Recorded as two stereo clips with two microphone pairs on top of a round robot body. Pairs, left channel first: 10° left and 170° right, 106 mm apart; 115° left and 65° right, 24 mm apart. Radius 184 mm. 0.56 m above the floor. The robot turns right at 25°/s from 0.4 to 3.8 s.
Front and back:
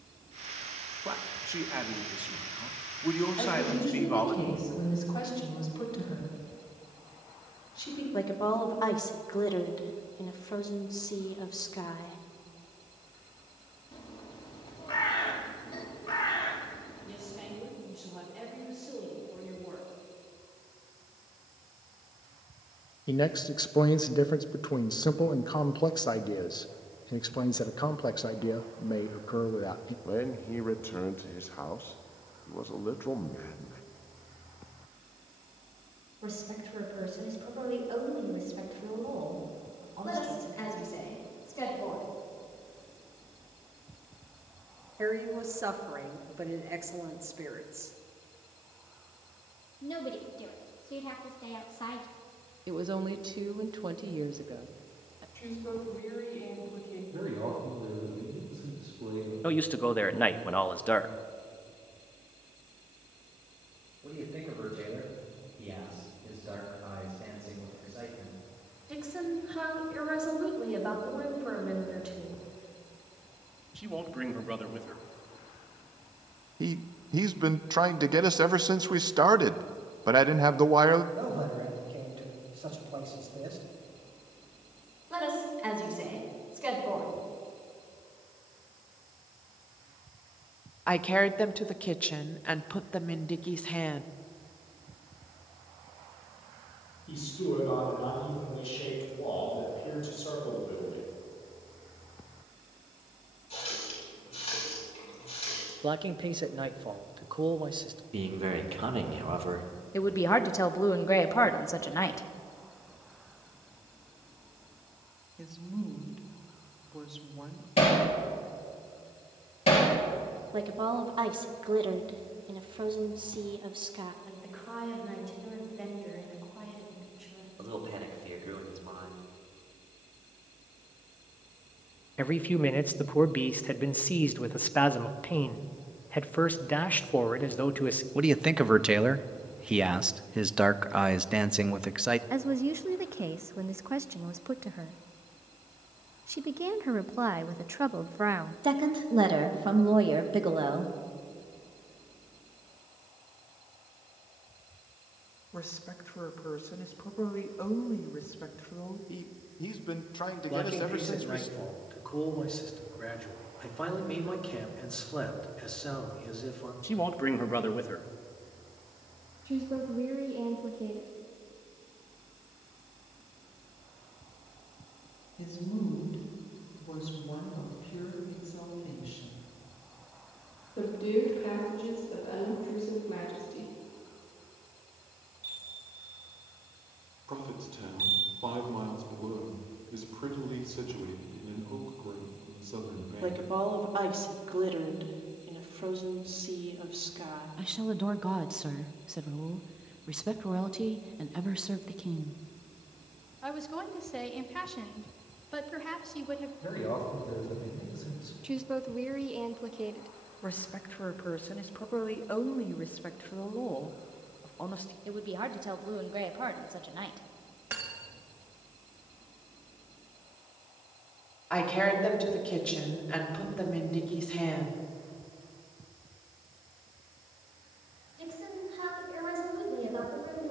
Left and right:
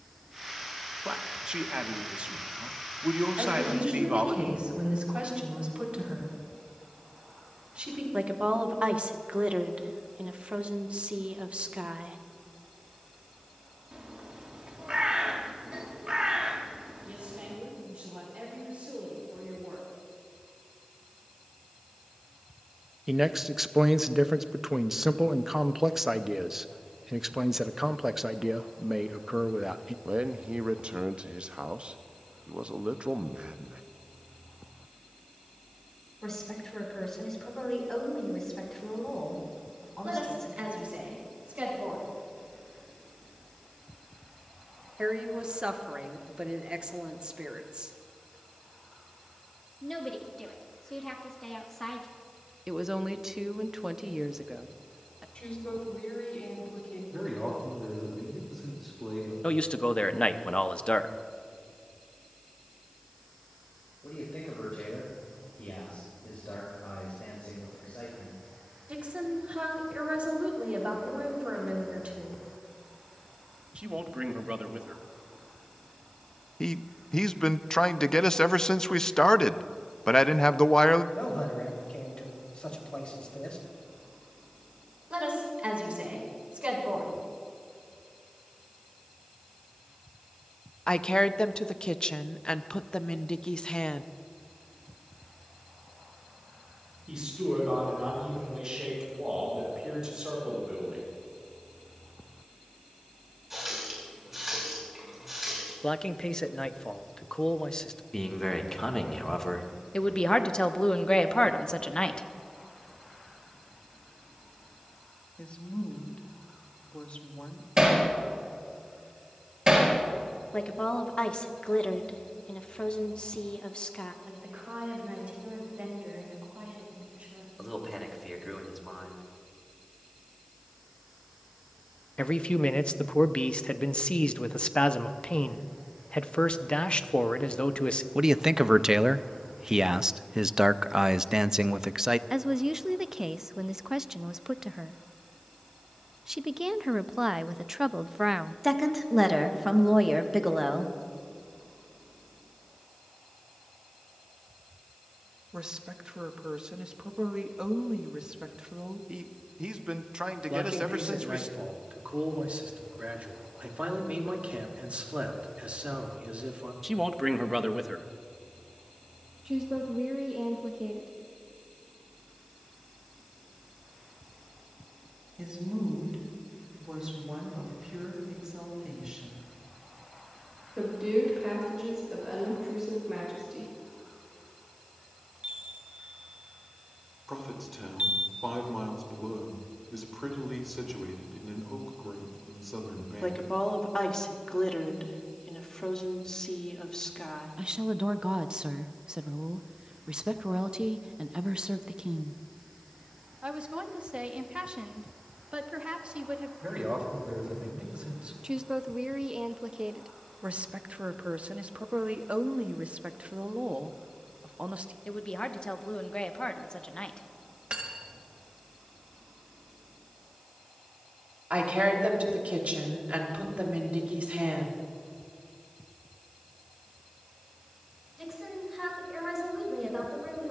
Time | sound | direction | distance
1.1 | a man speaking | 125° right | 1.5 m
3.4 | a woman speaking | 45° right | 4 m
8.1 | a woman speaking | 40° right | 1.4 m
13.9 | a bird | 20° right | 2 m
17.1 | a woman speaking | 85° right | 4.5 m
23.1 | a man speaking | straight ahead | 0.8 m
30.1 | a man speaking | 50° right | 0.7 m
36.2 | a woman speaking | 175° right | 5 m
40.0 | a woman speaking | 50° right | 7 m
45.0 | a woman speaking | 110° right | 1.5 m
49.8 | a woman speaking | 40° left | 1.7 m
52.7 | a woman speaking | 135° right | 1.0 m
55.4 | a woman speaking | 75° left | 4 m
57.1 | a man speaking | 155° right | 2.5 m
59.4 | a man speaking | 85° left | 0.9 m
64.0 | a man speaking | 130° left | 4 m
68.9 | a woman speaking | 90° right | 3.5 m
73.8 | a man speaking | 85° right | 1.6 m
76.6 | a man speaking | 170° left | 0.7 m
81.1 | a man speaking | 160° left | 3.5 m
85.1 | a woman speaking | 95° right | 5.5 m
90.9 | a woman speaking | 85° left | 0.8 m
97.1 | a man speaking | 10° right | 6 m
103.5 | a running tap | 15° left | 6.5 m
105.8 | a man speaking | 170° left | 0.9 m
108.1 | a man speaking | 175° right | 1.8 m
109.9 | a woman speaking | 65° left | 1.2 m
115.4 | a woman speaking | 105° left | 1.6 m
117.8 | hammering | 5° right | 4.5 m
120.5 | a woman speaking | 155° left | 1.5 m
124.2 | a woman speaking | 80° right | 6.5 m
127.6 | a man speaking | 150° right | 3 m
132.2 | a man speaking | 85° left | 0.9 m
138.2 | a man speaking | 100° right | 0.7 m
142.3 | a woman speaking | 125° right | 0.7 m
148.6 | a woman speaking | 150° right | 1.4 m
155.5 | a woman speaking | 40° right | 1.3 m
159.1 | a man speaking | 20° right | 1.2 m
160.5 | a man speaking | 70° right | 2.5 m
166.8 | a man speaking | straight ahead | 1.2 m
169.4 | a woman speaking | 120° right | 1.6 m
175.4 | a woman speaking | straight ahead | 6 m
180.8 | a woman speaking | 5° left | 4.5 m
185.4 | a chime | 115° right | 1.7 m
187.3 | a man speaking | 155° right | 3 m
193.2 | a woman speaking | 175° left | 2 m
197.6 | a woman speaking | 90° right | 0.8 m
203.4 | a woman speaking | 75° right | 1.5 m
206.6 | a man speaking | 30° right | 3 m
208.4 | a woman speaking | 95° right | 0.8 m
210.4 | a woman speaking | 60° right | 1.0 m
215.1 | a woman speaking | 155° left | 1.3 m
217.7 | cutlery clinking | 105° right | 2.5 m
221.5 | a woman speaking | 70° right | 3.5 m
228.2 | a woman speaking | 145° right | 6.5 m